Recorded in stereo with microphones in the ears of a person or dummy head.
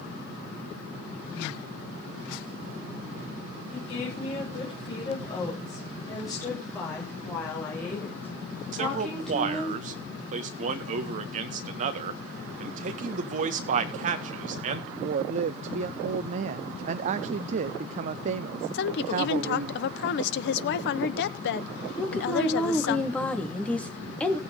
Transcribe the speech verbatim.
He gave me a good feed of oats and stood by while I ate it. Several choirs placed one over against another, and taking the voice by catches and... Or lived to be an old man, and actually did become a famous... Some people cavalry. even talked of a promise to his wife on her deathbed. Look at others my long green body and these... and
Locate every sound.
3.7 s a woman speaking: 30° left (ahead or behind), 7.5 m; by 9.7 s centre (ahead or behind), 6 m
8.7 s a man speaking: 45° right (ahead or behind), 1.4 m
15.0 s a woman speaking: 45° right (ahead or behind), 0.5 m
18.7 s a woman speaking: 60° left (ahead or behind), 1.2 m
22.0 s a woman speaking: 5° left (ahead or behind), 1.6 m